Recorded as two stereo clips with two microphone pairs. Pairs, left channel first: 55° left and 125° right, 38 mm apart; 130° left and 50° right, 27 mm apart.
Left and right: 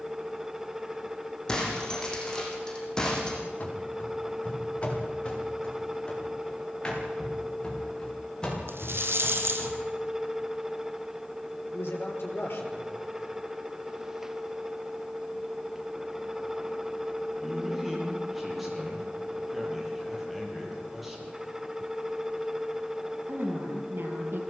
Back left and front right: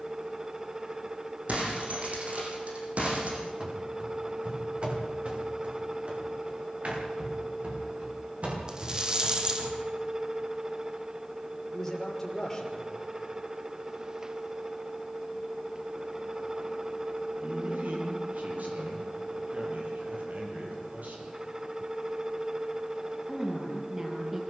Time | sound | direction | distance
1.5 | breaking glass | 10° right | 6.5 m
3.6 | running footsteps | 5° left | 6 m
8.7 | a rattle | 115° right | 2.5 m
11.7 | a man speaking | 55° left | 5 m
17.4 | a man speaking | 35° right | 9 m
23.3 | a woman speaking | 115° right | 6.5 m